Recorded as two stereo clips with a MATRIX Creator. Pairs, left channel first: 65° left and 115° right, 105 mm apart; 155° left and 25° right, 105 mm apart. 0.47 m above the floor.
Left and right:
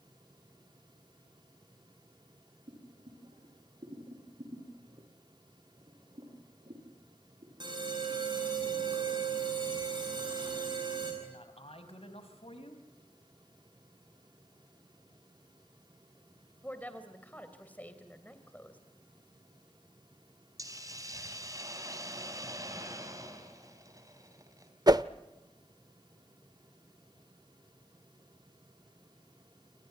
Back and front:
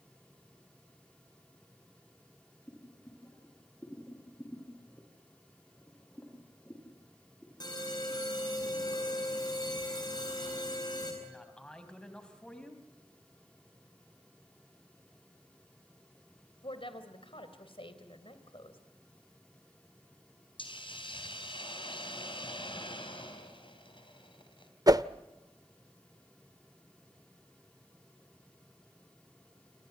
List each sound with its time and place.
2.7 s boiling: 130° right, 8 m
7.6 s an alarm: 155° right, 7 m
11.2 s a man speaking: 75° left, 3.5 m
16.6 s a woman speaking: 140° left, 2.5 m
20.6 s a hiss: 170° right, 3.5 m
24.9 s a whoosh: 70° right, 0.6 m